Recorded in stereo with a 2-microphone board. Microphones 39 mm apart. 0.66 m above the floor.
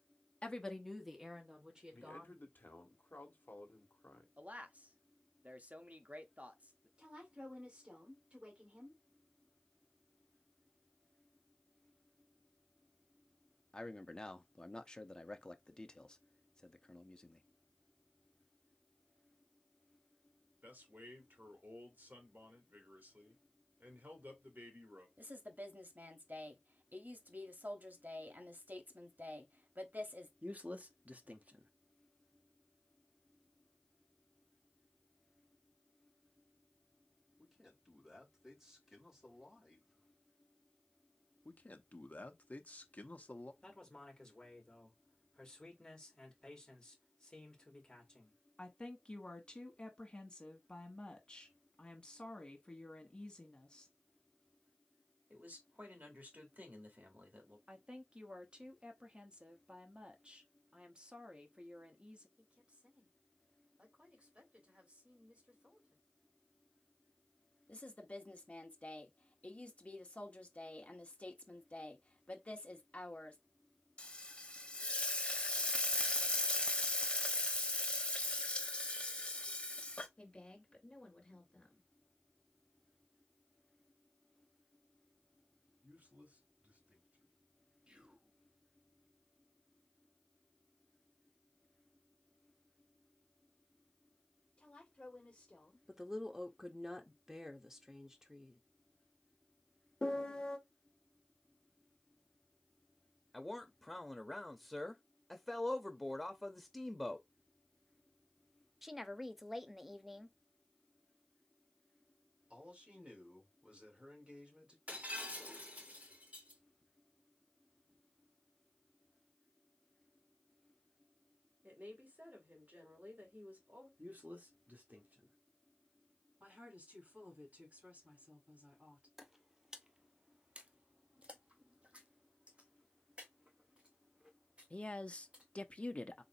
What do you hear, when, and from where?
0.4 s a woman speaking: 30° left (ahead or behind), 0.8 m; by 2.4 s 25° right (ahead or behind), 3 m
1.9 s a man speaking: 60° left (ahead or behind), 1.3 m
4.4 s a man speaking: 40° right (ahead or behind), 0.7 m
7.0 s a woman speaking: 30° right (ahead or behind), 2.5 m
13.7 s a man speaking: 20° left (ahead or behind), 0.6 m
20.6 s a man speaking: 55° right (ahead or behind), 1.9 m
25.2 s a woman speaking: 50° right (ahead or behind), 1.0 m
30.4 s a man speaking: 40° right (ahead or behind), 0.7 m
37.4 s a man speaking: 10° right (ahead or behind), 2.5 m
41.5 s a man speaking: 40° left (ahead or behind), 0.8 m
43.6 s a man speaking: 15° left (ahead or behind), 1.9 m
48.6 s a woman speaking: 20° left (ahead or behind), 1.2 m
55.3 s a man speaking: 50° right (ahead or behind), 1.6 m
57.7 s a woman speaking: 30° right (ahead or behind), 0.9 m
62.4 s a woman speaking: 30° right (ahead or behind), 3 m
67.7 s a woman speaking: 30° left (ahead or behind), 1.2 m
74.0 s frying: 30° left (ahead or behind), 0.9 m
80.2 s a woman speaking: 25° left (ahead or behind), 3 m
85.8 s a man speaking: 45° right (ahead or behind), 3.5 m
87.9 s whispering: 25° right (ahead or behind), 0.6 m
94.6 s a woman speaking: 15° left (ahead or behind), 2.5 m
95.9 s a woman speaking: 15° right (ahead or behind), 0.7 m
100.0 s a piano: 15° left (ahead or behind), 1.2 m
103.3 s a man speaking: centre (ahead or behind), 0.6 m
108.8 s a woman speaking: 5° right (ahead or behind), 0.6 m
112.5 s a man speaking: 30° right (ahead or behind), 2.5 m
114.9 s breaking glass: 40° right (ahead or behind), 3 m
121.6 s a woman speaking: 50° right (ahead or behind), 2 m
124.0 s a man speaking: 50° right (ahead or behind), 1.3 m
126.4 s a woman speaking: 45° right (ahead or behind), 3.5 m
129.2 s footsteps: 5° right (ahead or behind), 0.7 m; by 135.5 s 30° right (ahead or behind), 3 m
134.7 s a man speaking: 30° left (ahead or behind), 0.5 m